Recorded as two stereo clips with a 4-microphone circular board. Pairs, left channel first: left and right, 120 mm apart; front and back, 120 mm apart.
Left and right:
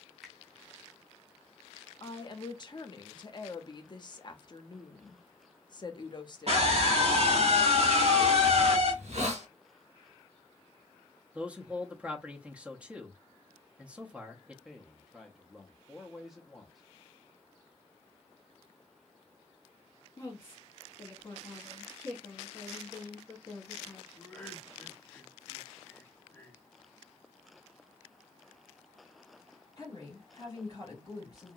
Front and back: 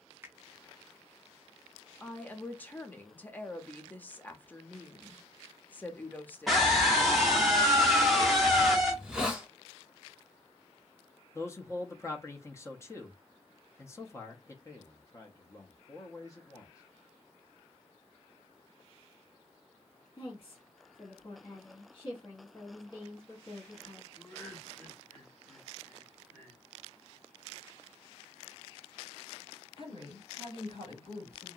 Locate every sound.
0.2 s a finger snap: straight behind, 0.6 m
2.0 s a woman speaking: 70° left, 0.6 m
6.5 s a scream: 90° right, 1.3 m
8.9 s a hiss: 95° right, 0.7 m
11.3 s a man speaking: 25° right, 0.6 m
14.7 s a man speaking: 5° right, 0.5 m
20.2 s a woman speaking: 35° left, 1.7 m
24.1 s laughter: 50° left, 1.2 m
29.8 s a woman speaking: 35° left, 2 m